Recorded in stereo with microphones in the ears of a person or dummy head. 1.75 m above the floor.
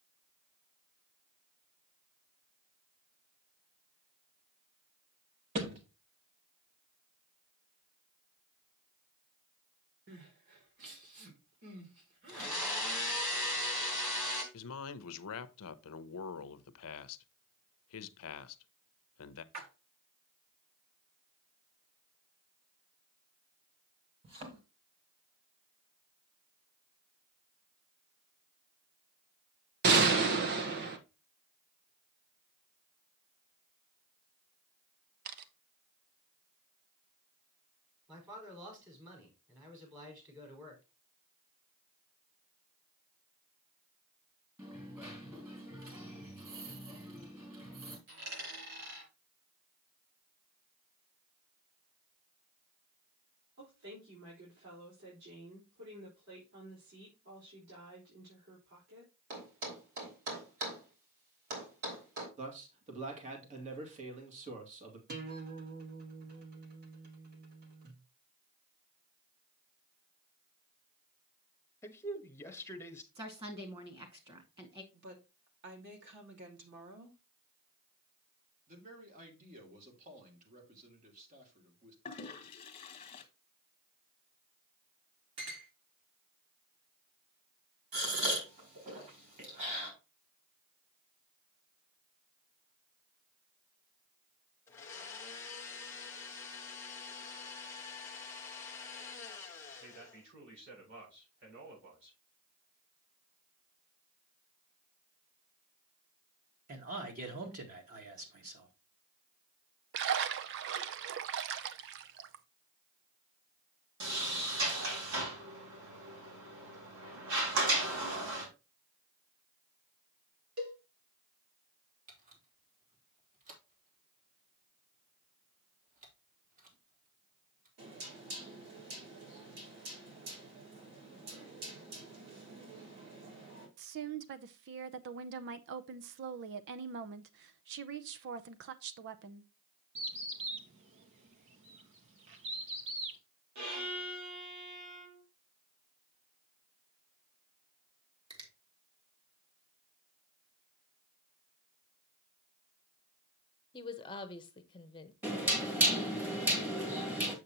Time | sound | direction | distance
5.5 | a thud | 30° right (ahead or behind) | 1.2 m
10.1 | crying | 60° right (ahead or behind) | 2.5 m
12.3 | a blender | 10° right (ahead or behind) | 2.5 m
14.5 | a man speaking | 70° left (ahead or behind) | 0.7 m
19.5 | a splash | 45° right (ahead or behind) | 1.4 m
24.2 | a thud | 35° right (ahead or behind) | 1.9 m
29.8 | a gunshot | 60° right (ahead or behind) | 1.2 m
35.2 | a camera shutter | 55° right (ahead or behind) | 0.8 m
38.1 | a man speaking | 25° right (ahead or behind) | 5 m
44.6 | a dropped coin | 20° right (ahead or behind) | 4.5 m
48.1 | a dropped coin | 75° right (ahead or behind) | 5.5 m
53.6 | a woman speaking | 70° right (ahead or behind) | 4.5 m
59.3 | a thud | 60° right (ahead or behind) | 3 m
62.4 | a man speaking | 45° right (ahead or behind) | 2 m
65.1 | a guitar | 50° right (ahead or behind) | 1.1 m
71.8 | a man speaking | 10° left (ahead or behind) | 1.1 m
73.2 | a woman speaking | 30° right (ahead or behind) | 2.0 m
74.9 | a woman speaking | 60° right (ahead or behind) | 2.0 m
78.7 | a man speaking | 50° right (ahead or behind) | 2.5 m
82.0 | a toilet flushing | 25° left (ahead or behind) | 1.2 m
85.4 | a clink | 35° right (ahead or behind) | 1.7 m
87.9 | a gasp | 55° right (ahead or behind) | 5 m
94.7 | a blender | 10° left (ahead or behind) | 0.6 m
99.8 | a man speaking | 80° right | 5.5 m
106.7 | a man speaking | 50° right (ahead or behind) | 2.0 m
109.9 | a splash | 65° right (ahead or behind) | 0.6 m
114.0 | a sliding door | 70° right (ahead or behind) | 3 m
120.6 | a cowbell | 90° right | 3 m
122.1 | a camera shutter | 50° right (ahead or behind) | 3 m
127.8 | knocking | 55° right (ahead or behind) | 3.5 m
133.8 | a woman speaking | 65° right (ahead or behind) | 0.6 m
139.9 | a bird | 40° right (ahead or behind) | 0.9 m
143.6 | a violin | 75° right (ahead or behind) | 4.5 m
148.3 | a finger snap | 35° right (ahead or behind) | 2.5 m
153.7 | a woman speaking | 20° left (ahead or behind) | 0.8 m
155.2 | knocking | 15° right (ahead or behind) | 2 m